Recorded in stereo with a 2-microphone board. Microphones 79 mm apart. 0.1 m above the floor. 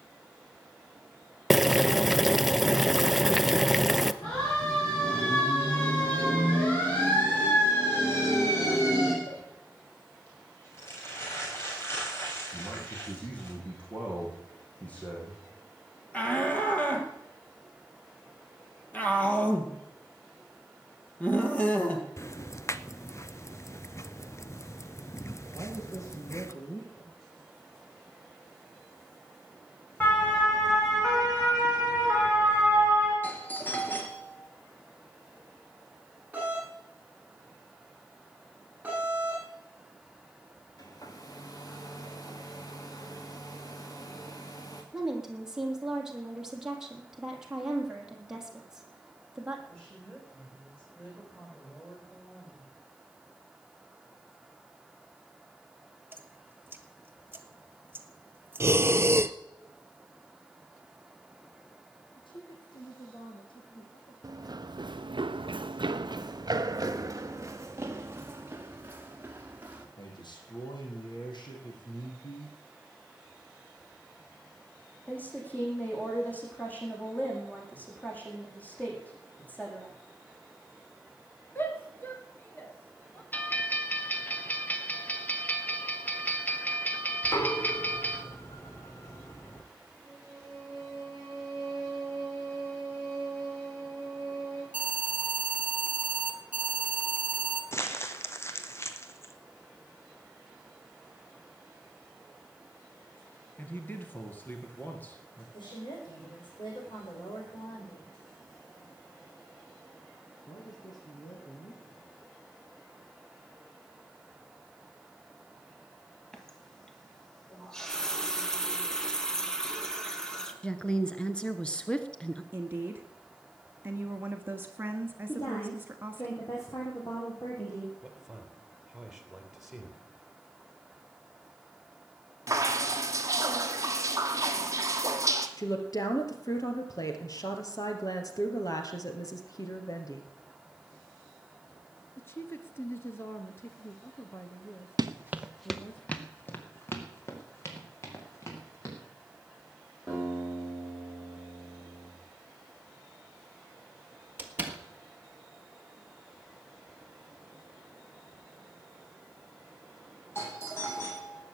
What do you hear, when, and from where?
1.5 s boiling: centre (ahead or behind), 0.6 m
4.2 s a siren: 10° left (ahead or behind), 9 m; by 9.2 s 40° left (ahead or behind), 5 m
9.3 s crumpling: 30° left (ahead or behind), 7.5 m
12.5 s a man speaking: 20° left (ahead or behind), 5 m
16.1 s a shout: 20° left (ahead or behind), 2.5 m
22.2 s ticking: 35° left (ahead or behind), 0.5 m
25.5 s a man speaking: 40° left (ahead or behind), 6 m
30.0 s a siren: 20° left (ahead or behind), 5 m; by 33.1 s 20° right (ahead or behind), 7.5 m
33.2 s a doorbell: 20° left (ahead or behind), 2.5 m
36.3 s a doorbell: 20° right (ahead or behind), 6.5 m
40.8 s a hair dryer: 45° left (ahead or behind), 2.5 m
44.9 s a woman speaking: 5° right (ahead or behind), 3.5 m
49.7 s a woman speaking: 15° left (ahead or behind), 7 m
56.1 s dripping: 25° right (ahead or behind), 1.2 m
58.6 s breathing: 35° right (ahead or behind), 0.5 m
62.1 s a woman speaking: 75° left (ahead or behind), 4.5 m
64.2 s running footsteps: 50° right (ahead or behind), 0.9 m; by 69.9 s 20° right (ahead or behind), 2.5 m
70.0 s a man speaking: 65° left (ahead or behind), 4.5 m
75.1 s a woman speaking: 20° left (ahead or behind), 5 m
81.5 s a shout: 25° left (ahead or behind), 1.7 m
83.3 s a bell: 20° left (ahead or behind), 1.4 m
87.2 s knocking: 35° left (ahead or behind), 2.0 m
90.0 s a violin: 5° left (ahead or behind), 8 m
94.7 s an alarm: 20° right (ahead or behind), 1.8 m
97.7 s crumpling: 35° left (ahead or behind), 1.1 m
103.6 s a man speaking: 20° left (ahead or behind), 2 m
105.5 s a woman speaking: 65° left (ahead or behind), 6 m
110.5 s a man speaking: 50° left (ahead or behind), 3 m
116.3 s a running tap: 5° left (ahead or behind), 1.8 m
120.6 s a woman speaking: 10° left (ahead or behind), 1.1 m
122.5 s a woman speaking: 25° right (ahead or behind), 1.3 m
125.3 s a woman speaking: 40° left (ahead or behind), 3 m
128.0 s a man speaking: 5° right (ahead or behind), 3 m
132.5 s dripping: 40° right (ahead or behind), 1.1 m
135.6 s a woman speaking: 45° left (ahead or behind), 2 m
142.2 s a woman speaking: 30° left (ahead or behind), 1.2 m
145.0 s running footsteps: 55° right (ahead or behind), 0.8 m; by 148.9 s 35° left (ahead or behind), 5.5 m
150.1 s a guitar: centre (ahead or behind), 9 m
154.4 s a door slam: 25° right (ahead or behind), 1.5 m
160.3 s a doorbell: 30° left (ahead or behind), 4 m